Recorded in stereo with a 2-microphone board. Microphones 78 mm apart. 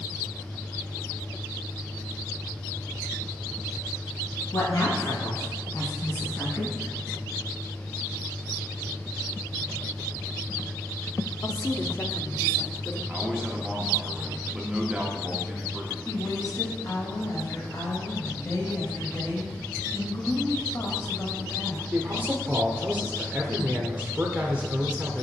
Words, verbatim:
What now, Freckles? Asked Missus Duncan. I'll see this Freckles, she said. I always had a bonfire, but no doubt the volcanic burden. He wasted hour after hour, day after day, in gloomy thoughts about the past. The Apostle Paul tells us that every man must work out his own salvation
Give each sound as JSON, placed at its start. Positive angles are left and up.
{"t": 4.5, "sound": "a woman speaking", "side_deg": 65, "distance_m": 5.0}
{"t": 11.4, "sound": "a woman speaking", "side_deg": 40, "distance_m": 0.9}
{"t": 13.1, "sound": "a man speaking", "side_deg": -10, "distance_m": 1.4}
{"t": 16.1, "sound": "a woman speaking", "side_deg": 50, "distance_m": 3.0}
{"t": 21.9, "sound": "a man speaking", "side_deg": -20, "distance_m": 1.2}